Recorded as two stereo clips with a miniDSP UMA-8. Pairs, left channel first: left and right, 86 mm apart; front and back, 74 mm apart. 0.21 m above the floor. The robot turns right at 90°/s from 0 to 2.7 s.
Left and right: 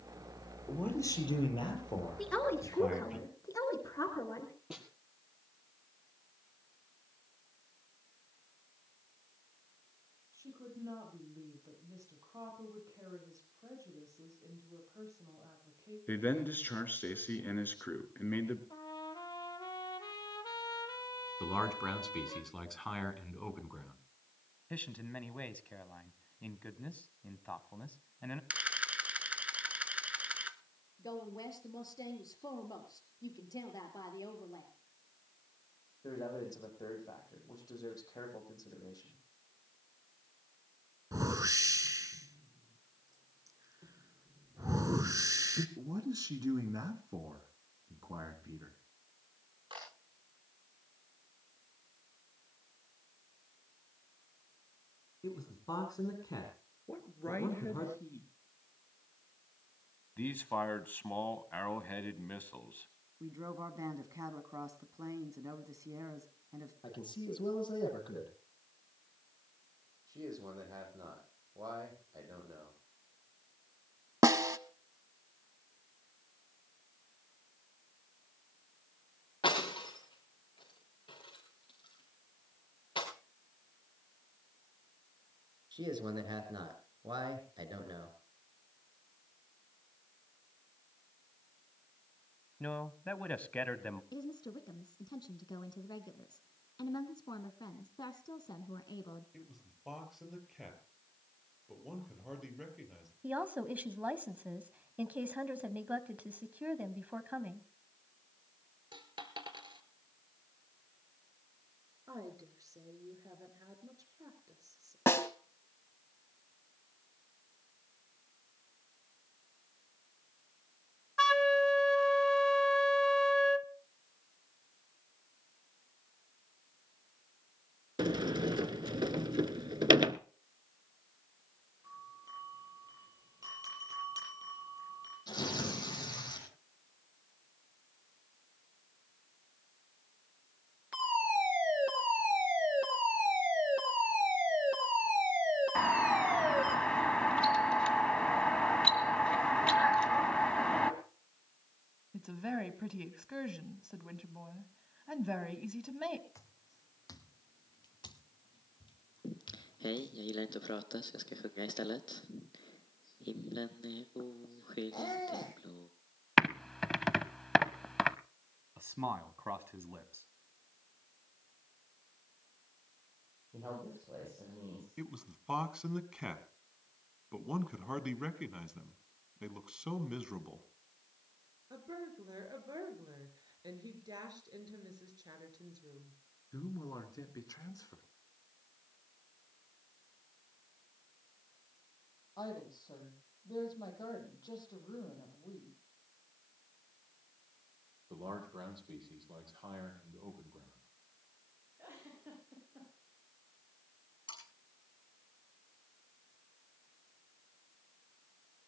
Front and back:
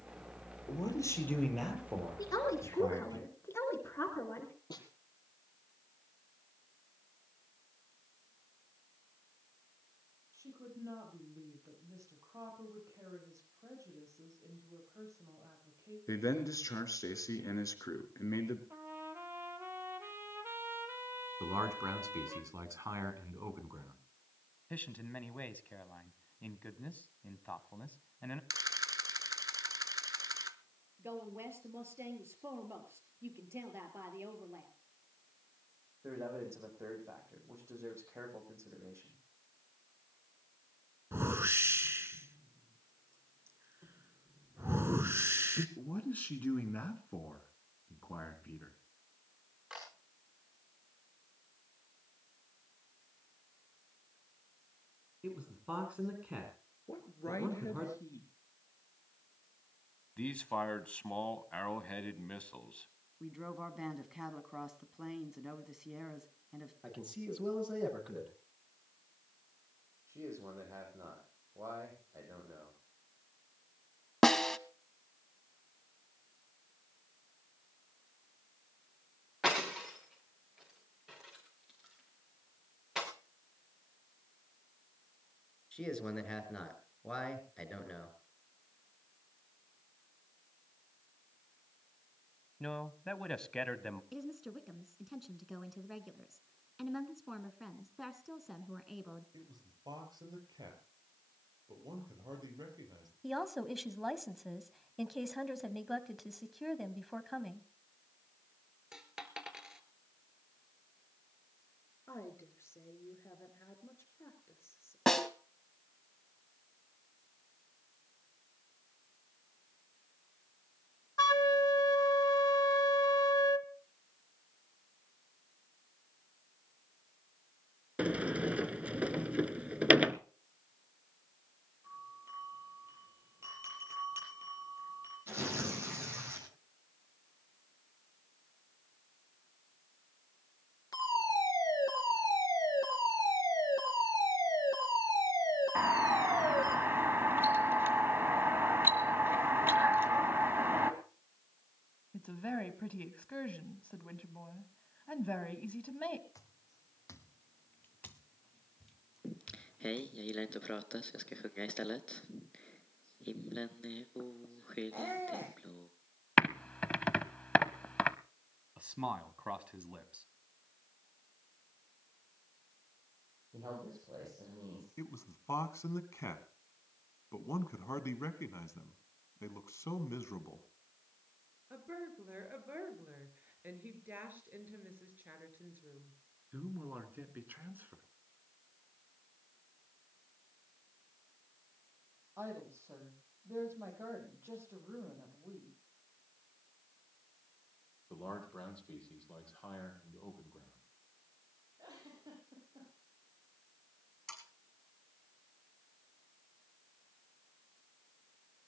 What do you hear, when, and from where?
0.7 s a man speaking: 10° left, 5 m; by 3.2 s 170° right, 5 m
2.2 s a woman speaking: straight ahead, 3.5 m; by 4.5 s 50° left, 3.5 m
4.7 s a snare drum: 10° right, 4 m
10.3 s a woman speaking: 140° right, 6.5 m
16.1 s a man speaking: 25° left, 3 m
18.7 s a trumpet: 125° left, 1.6 m
21.4 s a man speaking: 175° left, 2.5 m
24.7 s a man speaking: 35° left, 1.0 m
28.5 s a camera shutter: 165° right, 0.7 m
31.0 s a woman speaking: 130° left, 3.5 m
36.0 s a man speaking: 130° left, 8 m
41.1 s a whoosh: 130° right, 1.0 m
45.8 s a man speaking: 65° right, 2 m
49.7 s a camera shutter: 105° right, 8.5 m
55.2 s a man speaking: 110° left, 2.5 m
56.9 s a woman speaking: 35° left, 2.5 m
60.2 s a man speaking: 50° left, 1.1 m
63.2 s a woman speaking: 100° right, 1.8 m
66.8 s a man speaking: 105° left, 6.5 m
70.1 s a man speaking: 135° right, 7 m
74.2 s a snare drum: 80° right, 0.6 m
79.4 s breaking glass: 95° left, 4.5 m
85.7 s a man speaking: 80° right, 4 m
92.6 s a man speaking: 60° left, 1.0 m
94.1 s a woman speaking: 90° left, 1.8 m
99.3 s a man speaking: straight behind, 5 m
103.2 s a woman speaking: 95° right, 1.1 m
108.9 s a dropped coin: 100° right, 1.7 m
112.1 s a woman speaking: 50° right, 4 m
115.1 s a snare drum: 75° left, 1.2 m
121.2 s a flute: 5° left, 0.7 m
128.0 s a sliding door: 110° right, 0.7 m
131.8 s a doorbell: 135° right, 8 m
135.3 s tearing paper: 125° left, 8.5 m
140.9 s a fire alarm: 20° right, 5 m
145.8 s a doorbell: 160° left, 1.7 m
152.1 s a woman speaking: 25° right, 1.3 m
156.3 s footsteps: 40° left, 2.5 m; by 160.1 s 115° left, 2.0 m
159.2 s singing: 75° left, 1.0 m
164.9 s a squeak: 120° left, 4 m
166.4 s typing on a keyboard: 15° left, 0.5 m
168.8 s a man speaking: 125° right, 1.2 m
173.5 s a man speaking: 155° right, 6.5 m
175.0 s a man speaking: 15° right, 1.5 m
181.7 s a woman speaking: 120° right, 4 m
186.5 s a man speaking: 120° left, 2.5 m
192.4 s a woman speaking: 125° left, 8 m
198.1 s a man speaking: 75° right, 6 m
201.8 s a giggle: 155° right, 10 m
204.3 s sawing: 85° left, 5.5 m